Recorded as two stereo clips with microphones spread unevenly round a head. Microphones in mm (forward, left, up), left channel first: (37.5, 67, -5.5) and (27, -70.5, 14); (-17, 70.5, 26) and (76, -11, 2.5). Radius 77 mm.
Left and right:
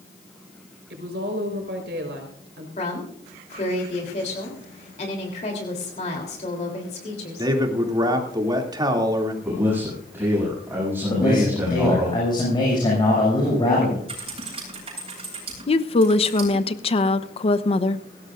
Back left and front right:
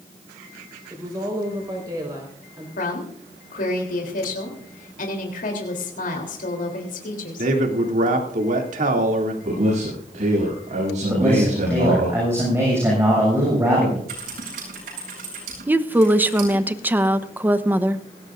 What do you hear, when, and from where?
0.9 s a woman speaking: 110° right, 4.5 m
2.8 s a woman speaking: 135° left, 3.5 m
7.4 s a man speaking: 35° right, 2.5 m
9.4 s a man speaking: 20° right, 9 m
11.1 s a man speaking: 30° left, 6.5 m
14.1 s typing on a keyboard: 45° right, 8 m
15.7 s a woman speaking: 35° left, 1.0 m